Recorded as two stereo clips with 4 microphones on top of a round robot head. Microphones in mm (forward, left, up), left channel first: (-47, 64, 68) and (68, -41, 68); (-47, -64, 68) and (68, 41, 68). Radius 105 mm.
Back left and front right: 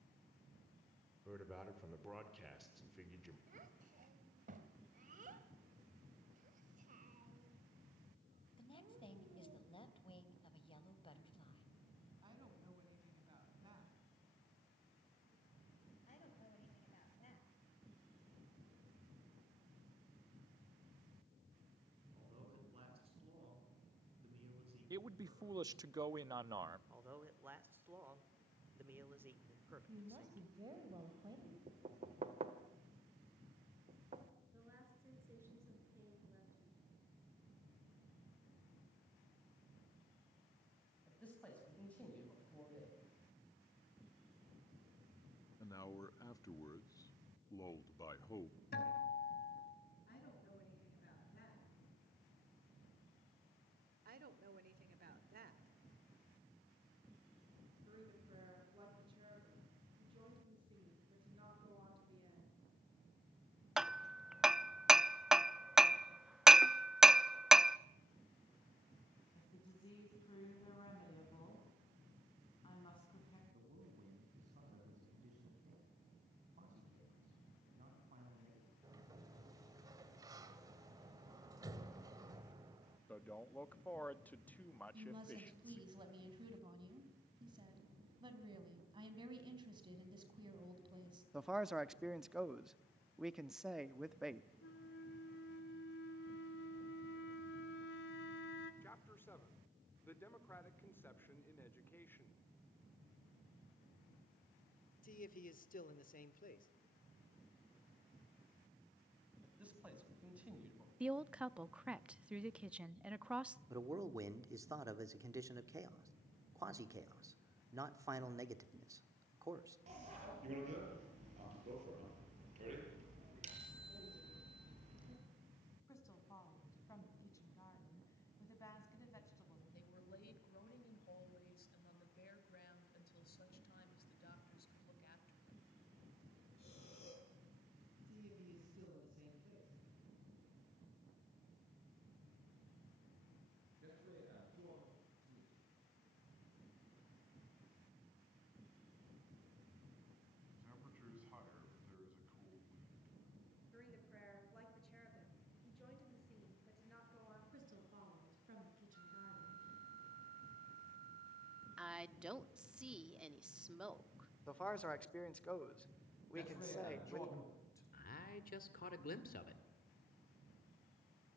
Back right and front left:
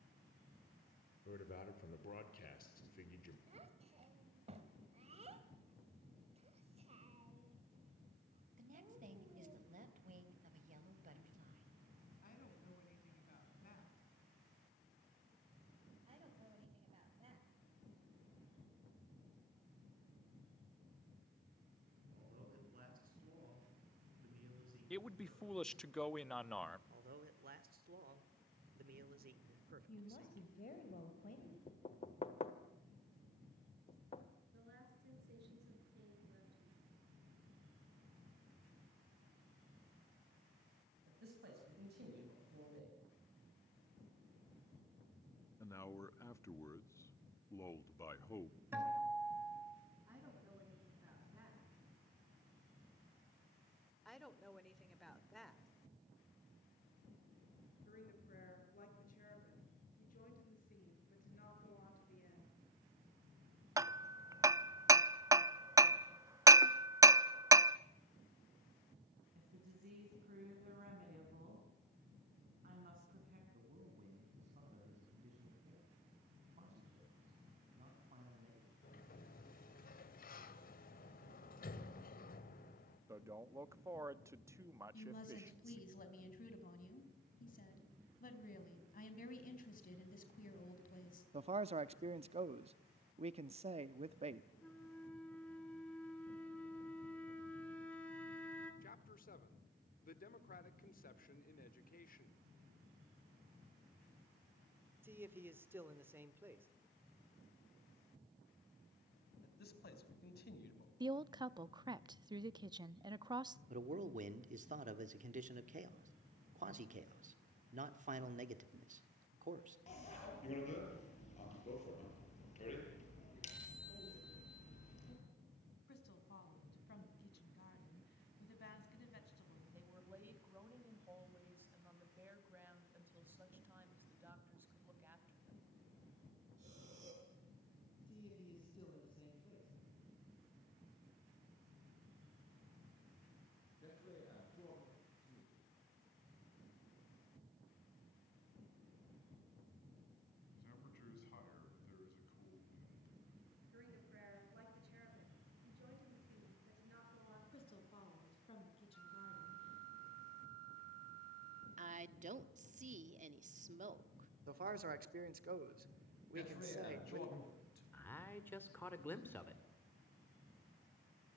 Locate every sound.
1.2 s a man speaking: 130° right, 2 m
3.5 s a child speaking: 5° right, 3 m
8.6 s a woman speaking: 80° left, 3.5 m
12.2 s a woman speaking: 105° right, 5 m
16.1 s a woman speaking: 95° left, 4.5 m
22.1 s a man speaking: 10° left, 9.5 m
24.9 s a man speaking: 55° right, 0.6 m
26.9 s a man speaking: 35° left, 1.6 m
29.9 s a woman speaking: 105° right, 3 m
31.7 s knocking: 90° right, 1.7 m
34.5 s a woman speaking: 35° left, 7.5 m
41.1 s a man speaking: 55° left, 5.5 m
45.6 s a man speaking: 175° left, 0.8 m
48.7 s a guitar: 120° left, 5 m
50.1 s a woman speaking: 110° left, 7.5 m
54.0 s a woman speaking: 50° right, 2 m
57.9 s a woman speaking: 105° right, 8.5 m
63.8 s hammering: 40° left, 0.7 m
69.3 s a woman speaking: 80° left, 5 m
73.5 s a man speaking: straight ahead, 5.5 m
78.8 s a sliding door: 110° right, 2.0 m
83.1 s a man speaking: 75° left, 0.9 m
84.9 s a woman speaking: 105° right, 4.5 m
91.3 s a man speaking: 45° left, 0.8 m
94.6 s a flute: 140° left, 2 m
98.8 s a man speaking: 145° right, 2 m
105.0 s a man speaking: 120° left, 1.7 m
109.4 s a man speaking: 125° right, 4 m
111.0 s a woman speaking: 35° left, 0.8 m
113.7 s a man speaking: 25° left, 1.8 m
119.9 s a bicycle bell: 90° right, 9 m
125.9 s a woman speaking: 150° right, 4 m
129.7 s a woman speaking: 120° left, 3.5 m
136.6 s breathing: 90° left, 9.5 m
138.1 s a man speaking: 75° right, 5.5 m
143.8 s a man speaking: 70° right, 7.5 m
150.6 s a man speaking: 125° right, 6 m
153.7 s a woman speaking: 50° left, 9 m
157.5 s a woman speaking: 85° right, 7 m
158.9 s a flute: 55° right, 6.5 m
161.8 s a woman speaking: 40° left, 1.3 m
164.5 s a man speaking: 55° left, 1.6 m
166.3 s a man speaking: 150° right, 5 m
167.9 s a man speaking: 145° left, 2 m